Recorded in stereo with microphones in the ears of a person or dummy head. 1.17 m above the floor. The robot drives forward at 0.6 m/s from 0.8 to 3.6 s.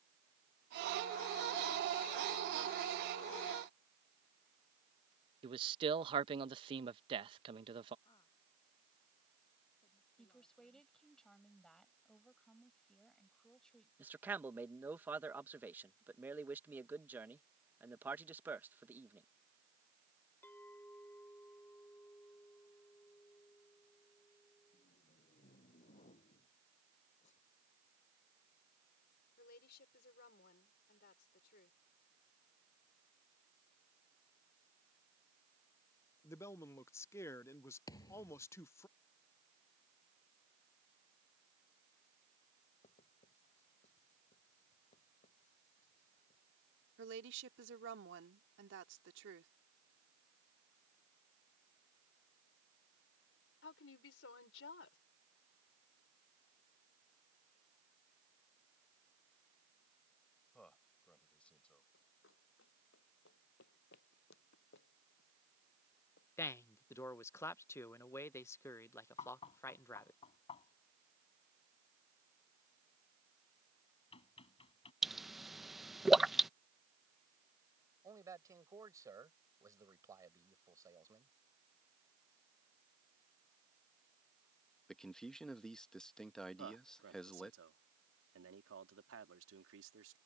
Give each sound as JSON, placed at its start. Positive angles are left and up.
{"t": 5.4, "sound": "a man speaking", "side_deg": -30}
{"t": 8.1, "sound": "a woman speaking", "side_deg": 35}
{"t": 10.2, "sound": "a woman speaking", "side_deg": 5}
{"t": 14.0, "sound": "a man speaking", "side_deg": -10}
{"t": 20.4, "sound": "a clink", "side_deg": 15}
{"t": 24.7, "sound": "tape being pulled", "side_deg": 40}
{"t": 29.4, "sound": "a woman speaking", "side_deg": 65}
{"t": 36.2, "sound": "a man speaking", "side_deg": 20}
{"t": 37.9, "sound": "a thud", "side_deg": 25}
{"t": 42.8, "sound": "writing", "side_deg": 40}
{"t": 47.0, "sound": "a woman speaking", "side_deg": -70}
{"t": 53.6, "sound": "a woman speaking", "side_deg": 85}
{"t": 60.5, "sound": "a man speaking", "side_deg": 10}
{"t": 61.9, "sound": "running footsteps", "side_deg": 75}
{"t": 66.4, "sound": "a man speaking", "side_deg": 20}
{"t": 69.2, "sound": "knocking", "side_deg": 35}
{"t": 75.0, "sound": "a pop", "side_deg": 5}
{"t": 78.0, "sound": "a man speaking", "side_deg": -20}
{"t": 84.9, "sound": "a man speaking", "side_deg": 5}
{"t": 86.6, "sound": "a man speaking", "side_deg": -80}